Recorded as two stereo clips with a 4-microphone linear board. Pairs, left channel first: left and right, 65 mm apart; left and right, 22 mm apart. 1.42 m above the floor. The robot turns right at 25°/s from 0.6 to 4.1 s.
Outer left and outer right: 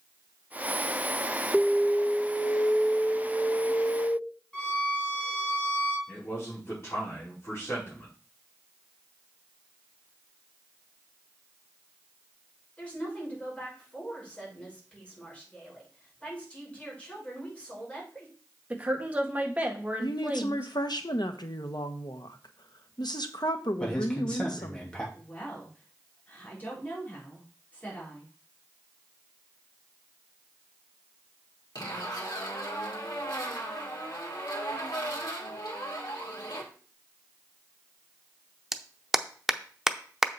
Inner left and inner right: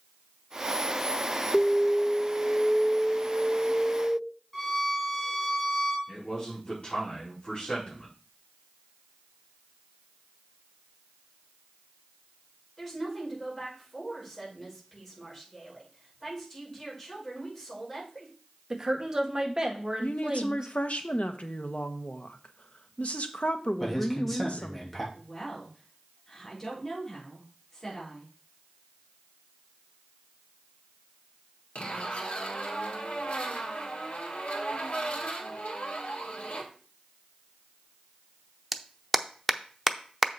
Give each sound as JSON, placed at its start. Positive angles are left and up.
{"t": 1.5, "sound": "an alarm", "azimuth_deg": 20, "distance_m": 2.5}
{"t": 4.5, "sound": "a violin", "side_deg": 10, "distance_m": 5.0}
{"t": 6.1, "sound": "a man speaking", "side_deg": 40, "distance_m": 5.0}
{"t": 12.8, "sound": "a woman speaking", "side_deg": 15, "distance_m": 5.5}
{"t": 18.7, "sound": "a woman speaking", "side_deg": -20, "distance_m": 1.7}
{"t": 20.0, "sound": "a woman speaking", "side_deg": 80, "distance_m": 1.1}
{"t": 23.8, "sound": "a man speaking", "side_deg": 15, "distance_m": 2.5}
{"t": 25.1, "sound": "a woman speaking", "side_deg": 25, "distance_m": 4.0}
{"t": 31.8, "sound": "a zipper", "side_deg": 70, "distance_m": 2.5}
{"t": 38.7, "sound": "a clap", "side_deg": -5, "distance_m": 0.6}